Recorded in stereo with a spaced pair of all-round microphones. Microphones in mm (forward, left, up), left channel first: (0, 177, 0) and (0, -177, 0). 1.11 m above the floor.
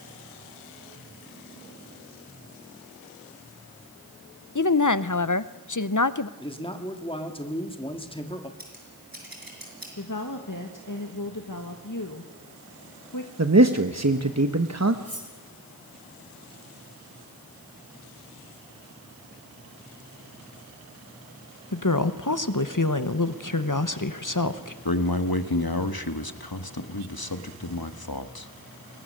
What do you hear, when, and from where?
4.5 s a woman speaking: 55° left (ahead or behind), 0.8 m
6.4 s a man speaking: 15° left (ahead or behind), 1.8 m
8.6 s scissors: 75° right (ahead or behind), 5 m
10.0 s a woman speaking: 60° left (ahead or behind), 1.8 m
13.4 s a man speaking: 50° right (ahead or behind), 1.0 m
15.1 s cutlery clinking: 40° left (ahead or behind), 6 m
21.7 s a woman speaking: 60° left (ahead or behind), 1.3 m
24.9 s a man speaking: 85° left, 1.4 m